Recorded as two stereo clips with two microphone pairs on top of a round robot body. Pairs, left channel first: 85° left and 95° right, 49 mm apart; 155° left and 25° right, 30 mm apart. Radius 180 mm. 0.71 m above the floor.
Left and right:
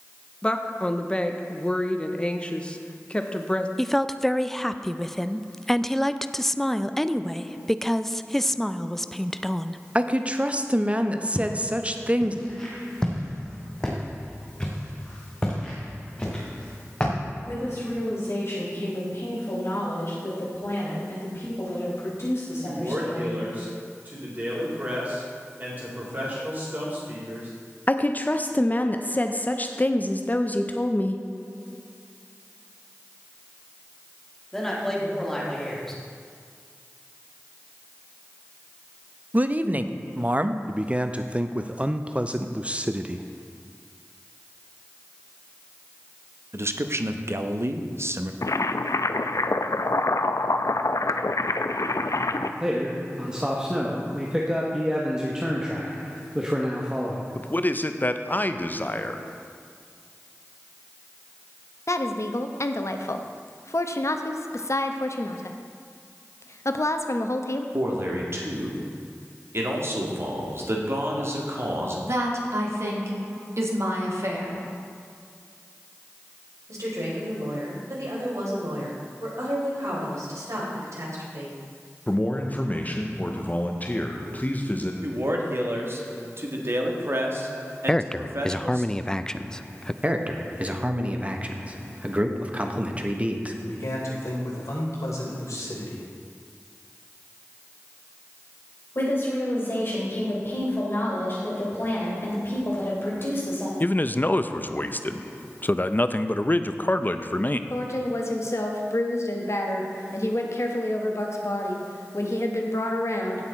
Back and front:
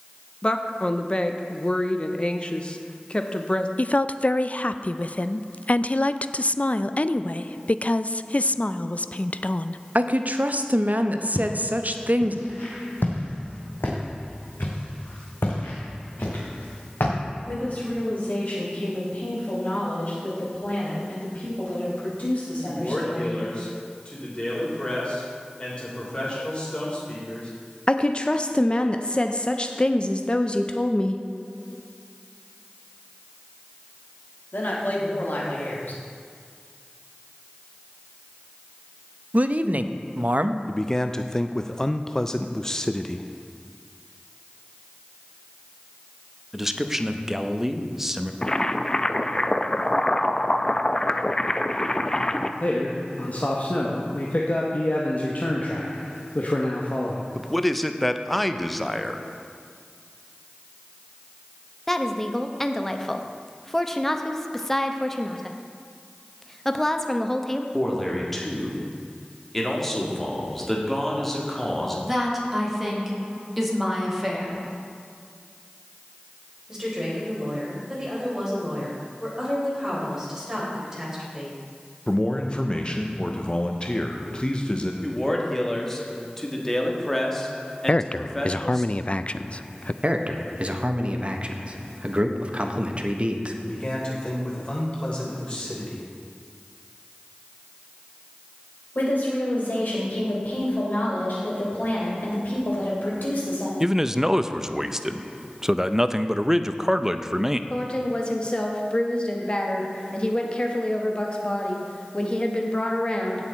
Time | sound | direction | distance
0.4 | a woman speaking | 135° left | 1.0 m
3.8 | a woman speaking | 175° left | 0.6 m
9.9 | a woman speaking | 40° right | 1.0 m
11.3 | footsteps | 175° left | 1.0 m
17.5 | a woman speaking | 115° left | 4.5 m
22.6 | a man speaking | 150° right | 4.5 m
27.9 | a woman speaking | 110° left | 0.8 m
34.5 | a man speaking | 165° left | 2.5 m
39.3 | a man speaking | 45° right | 0.8 m
40.7 | a man speaking | 130° right | 0.6 m
46.5 | a man speaking | 100° right | 1.1 m
48.4 | boiling | 80° left | 0.5 m
52.6 | a man speaking | 170° right | 1.3 m
57.4 | a man speaking | 55° left | 0.8 m
61.9 | a woman speaking | 70° left | 0.9 m
67.7 | a man speaking | 125° right | 2.5 m
72.1 | a woman speaking | 110° right | 2.5 m
76.7 | a woman speaking | 100° right | 4 m
82.1 | a man speaking | 110° left | 1.1 m
85.0 | a man speaking | 125° right | 1.9 m
87.9 | a man speaking | 155° left | 0.6 m
90.0 | a man speaking | 50° right | 1.3 m
93.6 | a man speaking | 95° left | 3 m
99.0 | a woman speaking | 125° left | 3.5 m
103.8 | a man speaking | 35° left | 0.7 m
107.7 | a woman speaking | 95° left | 1.8 m